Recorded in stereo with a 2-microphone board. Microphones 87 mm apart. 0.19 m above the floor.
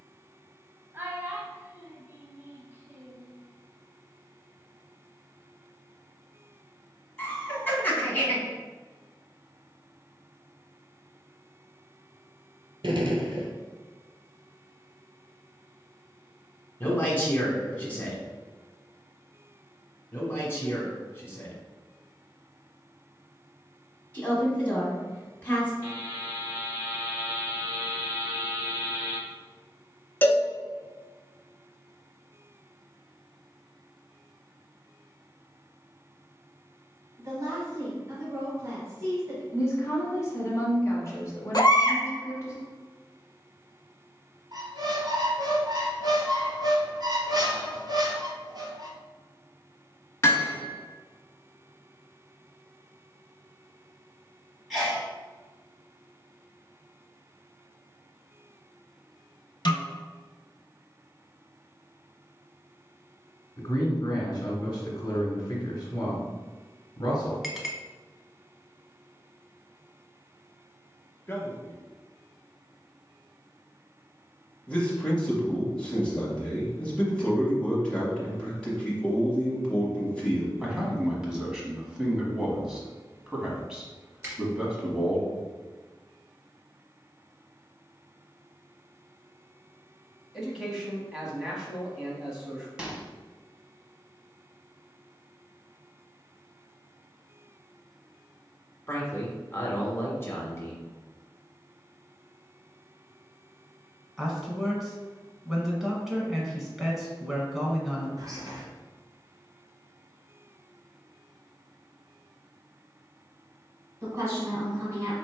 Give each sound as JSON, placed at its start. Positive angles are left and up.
{"t": 0.9, "sound": "a child speaking", "side_deg": -25, "distance_m": 0.7}
{"t": 7.2, "sound": "laughter", "side_deg": 20, "distance_m": 1.2}
{"t": 12.8, "sound": "a gunshot", "side_deg": -80, "distance_m": 1.0}
{"t": 16.8, "sound": "a man speaking", "side_deg": 20, "distance_m": 1.3}
{"t": 20.1, "sound": "a man speaking", "side_deg": 25, "distance_m": 1.4}
{"t": 24.1, "sound": "a woman speaking", "side_deg": 20, "distance_m": 1.6}
{"t": 25.8, "sound": "a buzzer", "side_deg": -30, "distance_m": 1.7}
{"t": 30.2, "sound": "a cowbell", "side_deg": 25, "distance_m": 0.7}
{"t": 37.2, "sound": "a woman speaking", "side_deg": -35, "distance_m": 1.5}
{"t": 39.5, "sound": "a woman speaking", "side_deg": 35, "distance_m": 1.2}
{"t": 41.5, "sound": "a baby crying", "side_deg": 50, "distance_m": 0.5}
{"t": 44.5, "sound": "a squeak", "side_deg": -55, "distance_m": 0.8}
{"t": 50.2, "sound": "hammering", "side_deg": 35, "distance_m": 1.0}
{"t": 54.7, "sound": "a sneeze", "side_deg": -5, "distance_m": 1.0}
{"t": 59.6, "sound": "a snare drum", "side_deg": 60, "distance_m": 0.8}
{"t": 63.6, "sound": "a man speaking", "side_deg": 40, "distance_m": 1.5}
{"t": 67.4, "sound": "a clink", "side_deg": -5, "distance_m": 0.7}
{"t": 71.3, "sound": "a man speaking", "side_deg": 25, "distance_m": 1.1}
{"t": 74.7, "sound": "a man speaking", "side_deg": 10, "distance_m": 1.1}
{"t": 80.6, "sound": "a man speaking", "side_deg": -10, "distance_m": 1.1}
{"t": 84.2, "sound": "a finger snap", "side_deg": -30, "distance_m": 1.5}
{"t": 90.3, "sound": "a man speaking", "side_deg": -5, "distance_m": 1.1}
{"t": 92.8, "sound": "a microwave", "side_deg": -10, "distance_m": 0.8}
{"t": 98.9, "sound": "a man speaking", "side_deg": 25, "distance_m": 1.2}
{"t": 104.2, "sound": "a man speaking", "side_deg": -5, "distance_m": 1.3}
{"t": 108.2, "sound": "whispering", "side_deg": -40, "distance_m": 1.9}
{"t": 114.0, "sound": "a woman speaking", "side_deg": -35, "distance_m": 1.3}